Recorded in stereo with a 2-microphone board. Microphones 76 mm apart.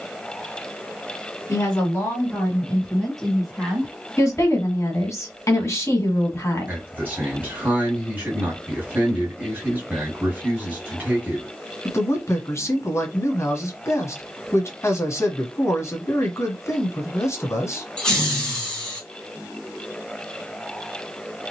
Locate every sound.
1.5 s a woman speaking: 35° left (ahead or behind), 1.7 m; by 3.9 s 15° right (ahead or behind), 1.6 m
4.2 s a woman speaking: 40° left (ahead or behind), 1.7 m
6.7 s a man speaking: 25° right (ahead or behind), 1.8 m
11.8 s a man speaking: 35° left (ahead or behind), 1.2 m
18.0 s laughter: 10° left (ahead or behind), 1.8 m